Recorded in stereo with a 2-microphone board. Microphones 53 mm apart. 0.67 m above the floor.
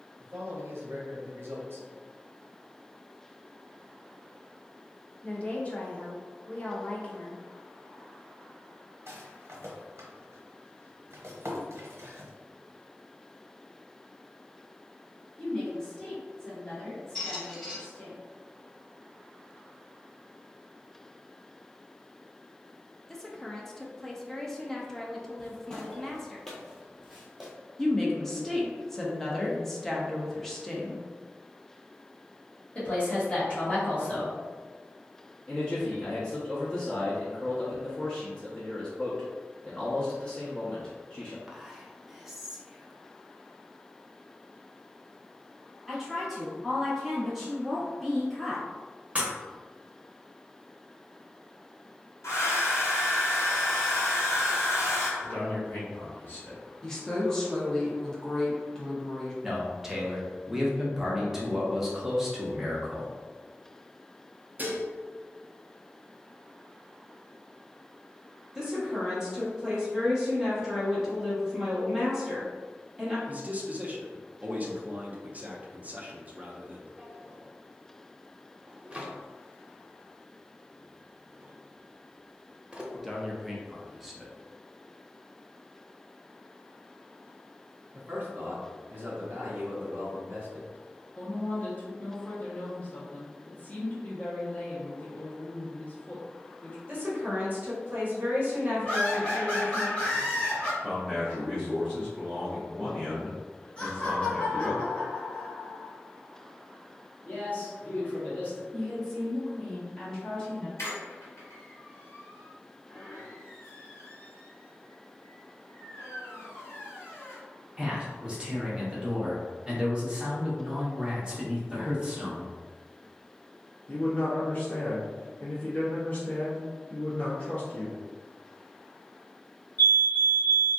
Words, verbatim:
The following is a record of the results. No day tryout. We all like him. You make a mistake, said another, standing with a stick. This occurrence took place very soon after I went to live with my old master. You make a mistake, said another, and stabbed her with her sting. The place has that drawback also. In a jiffy, I had slipped over the side and curled up in the foresheets of the nearest boat. And almost at the same moment, she shouted, I miss you. I try to, all I can, but she won't be cut. Put on your paint on, he said. He spoke slowly with great deliberation. No, Taylor, we have been party to what was close to a miracle. This occurrence took place very soon after I went to live with my old master, and I... His disposition, always inclined to exact concessions rather than... Put down your paint pot, he said. The first thought is of the value of the wealth invested. Onoada took no further notice of them. It seemed to be very lame with the old wound in his foot. This occurrence took place very soon after I went to live with my... Some natural resources belong at one end and some at the other. Yes, viewed from a distance. You had seen the Queen and Troutina. Cat was tearing at the door, and there was a sound of gnawing rats beneath the hearthstone. You would not understand, and if you didn't understand, you would not trust you.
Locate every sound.
0.2 s a man speaking: 55° right (ahead or behind), 0.8 m
5.2 s a woman speaking: 25° left (ahead or behind), 0.6 m
9.1 s a rattle: 65° right (ahead or behind), 0.8 m
15.4 s a woman speaking: 5° left (ahead or behind), 1.8 m
17.1 s a squeak: 10° left (ahead or behind), 1.5 m
23.1 s a woman speaking: 5° left (ahead or behind), 0.5 m
25.4 s footsteps: 10° left (ahead or behind), 0.8 m; by 27.5 s centre (ahead or behind), 1.2 m
27.8 s a woman speaking: 5° left (ahead or behind), 0.6 m
32.8 s a woman speaking: 25° left (ahead or behind), 1.4 m
35.5 s a man speaking: 10° left (ahead or behind), 0.7 m
41.5 s whispering: 5° right (ahead or behind), 0.7 m
45.9 s a woman speaking: centre (ahead or behind), 1.4 m
49.1 s breaking glass: 30° right (ahead or behind), 1.0 m
52.2 s a hair dryer: 80° left, 1.1 m
55.2 s a man speaking: 40° left (ahead or behind), 1.4 m
56.8 s a woman speaking: 10° left (ahead or behind), 0.8 m
59.4 s a man speaking: 10° right (ahead or behind), 0.8 m
64.6 s dishes clattering: 40° right (ahead or behind), 0.6 m
68.5 s a woman speaking: 15° right (ahead or behind), 1.2 m
73.3 s a man speaking: 35° right (ahead or behind), 0.5 m
77.0 s a drawer: 20° right (ahead or behind), 0.6 m
82.9 s a man speaking: 5° right (ahead or behind), 0.5 m
87.9 s a man speaking: 35° right (ahead or behind), 0.6 m
91.2 s a woman speaking: 30° left (ahead or behind), 0.8 m
96.9 s a woman speaking: 40° right (ahead or behind), 1.0 m
98.8 s laughter: 15° left (ahead or behind), 1.4 m
100.8 s a man speaking: 10° left (ahead or behind), 0.9 m
103.8 s laughter: 20° left (ahead or behind), 1.1 m
107.2 s a man speaking: 35° left (ahead or behind), 1.3 m
108.7 s a woman speaking: 15° left (ahead or behind), 1.1 m
110.8 s a squeak: 80° left, 1.5 m
117.8 s a man speaking: 20° right (ahead or behind), 0.9 m
123.9 s a man speaking: 30° left (ahead or behind), 0.9 m
129.8 s a fire alarm: 25° left (ahead or behind), 1.6 m